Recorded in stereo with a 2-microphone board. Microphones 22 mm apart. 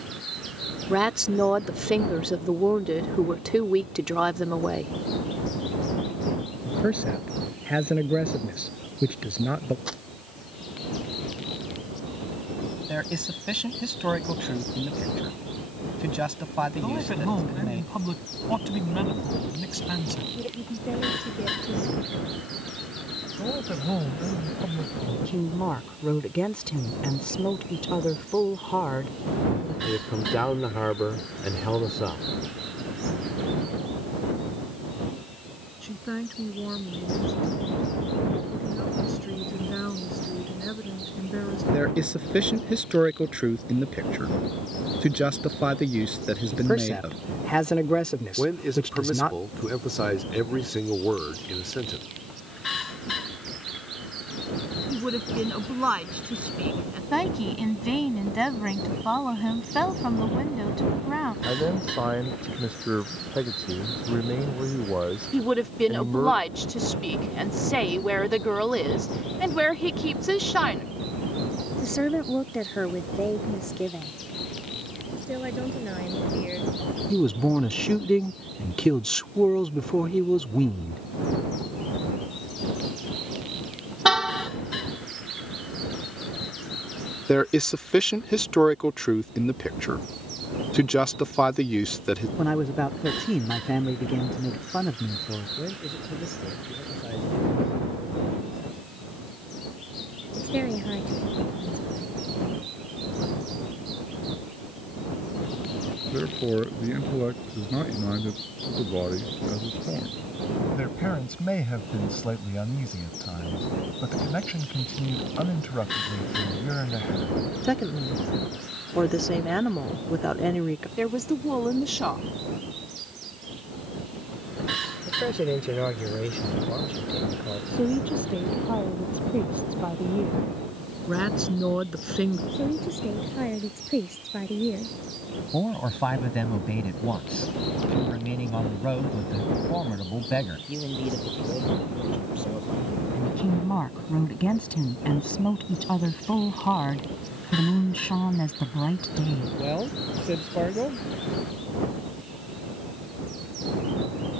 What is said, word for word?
Rats gnawed the fingers of the wounded who were too weak to drive them away. Hersap has an aggressiveness which does not belong. There is sufficient historical truth in the picture to justify the, the use that has been made. The public ought to be manifold and expansive. Would it be better to get to the life at home and in public? King Mark rode against him and smote each other full hard. They have come down the harbour and held us up. She thanked me warmly and instantly, looking up the street and down the street in evident embarrassment. There is sufficient historical truth in the picture to justify the use that has been made of it. Has an aggressiveness. When is it permissible to emphasize every single word in a sentence? He would have been obliged to speak. Psyche, in vain endeavoring to follow him, fell from the window to the ground. I then signed to Mister Peggotty to remain where he was. He would have been obliged to speak and say where the girl is and where he keeps his shiner. The servant looked at her with vague misgiving. Still, I don't deny him the beard. He was born a shooting and killed squirrels before he was weaned. There is sufficient historical truth in the picture to justify the use that has... When I was about thirteen, my family began to make fun of me for... When is it permissible to emphasize... It's very hard to pick one's mind. Therefore, the intellect is not united to the body as its form. Their parents may have been slightly uneasy at times, but the connection continued uninterruptedly for a year and a half. Secondly, or the same animal without any regard. There was the wool in the shop. The president's inauguration in Washington called... So each estate hired its priests by the year. Rats gnawed the finger. So each estate hired its priests by the year. Four or five of them obeyed at once, two remaining on the road with the formidable beggar. You indeed have betrayed yourself. And King Mark rode against him and smote each other full hard, for the moon shone as the bright day. Well, said Spargo,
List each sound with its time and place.
0.9 s a woman speaking: 30° right (ahead or behind)
6.7 s a man speaking: 70° right (ahead or behind)
9.9 s crumpling: 45° right (ahead or behind)
12.9 s a man speaking: 50° right (ahead or behind)
16.8 s a man speaking: 10° right (ahead or behind)
20.4 s a woman speaking: 45° right (ahead or behind)
23.4 s a man speaking: centre (ahead or behind)
25.0 s a woman speaking: 55° left (ahead or behind)
29.9 s a man speaking: 20° left (ahead or behind)
35.8 s a woman speaking: centre (ahead or behind)
41.7 s a man speaking: 50° right (ahead or behind)
46.5 s a man speaking: 40° left (ahead or behind)
48.4 s a man speaking: 10° right (ahead or behind)
54.9 s a woman speaking: 80° right
57.1 s a woman speaking: 5° left (ahead or behind)
61.5 s a man speaking: 60° right (ahead or behind)
65.3 s a woman speaking: centre (ahead or behind)
71.8 s a woman speaking: 20° left (ahead or behind)
75.2 s a woman speaking: 85° right
77.1 s a man speaking: 25° left (ahead or behind)
84.0 s a car horn: 20° right (ahead or behind)
87.3 s a man speaking: 25° left (ahead or behind)
92.4 s a man speaking: 10° left (ahead or behind)
95.6 s a man speaking: 30° right (ahead or behind)
100.4 s a woman speaking: 70° right (ahead or behind)
106.1 s a man speaking: 85° right
110.8 s a man speaking: 70° left (ahead or behind)
117.6 s a woman speaking: 5° left (ahead or behind)
121.0 s a woman speaking: 10° right (ahead or behind)
125.1 s a man speaking: 60° right (ahead or behind)
127.7 s a woman speaking: 85° right
131.1 s a woman speaking: 40° right (ahead or behind)
132.5 s a woman speaking: 15° right (ahead or behind)
135.5 s a man speaking: 60° left (ahead or behind)
140.7 s a man speaking: 50° right (ahead or behind)
143.1 s a woman speaking: 75° left (ahead or behind)
149.6 s a man speaking: 60° right (ahead or behind)